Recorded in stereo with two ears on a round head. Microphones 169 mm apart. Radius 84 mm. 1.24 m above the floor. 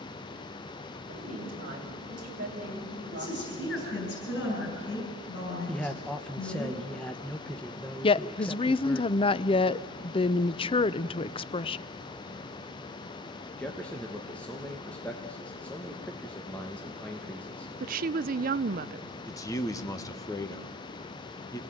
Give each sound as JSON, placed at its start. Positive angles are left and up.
{"t": 1.1, "sound": "a woman speaking", "side_deg": -45, "distance_m": 5.5}
{"t": 3.1, "sound": "a woman speaking", "side_deg": 65, "distance_m": 8.5}
{"t": 5.7, "sound": "a man speaking", "side_deg": 5, "distance_m": 0.9}
{"t": 8.0, "sound": "a woman speaking", "side_deg": 30, "distance_m": 0.6}
{"t": 13.6, "sound": "a man speaking", "side_deg": 5, "distance_m": 1.6}
{"t": 17.8, "sound": "a woman speaking", "side_deg": -45, "distance_m": 0.5}
{"t": 19.3, "sound": "a man speaking", "side_deg": 20, "distance_m": 1.5}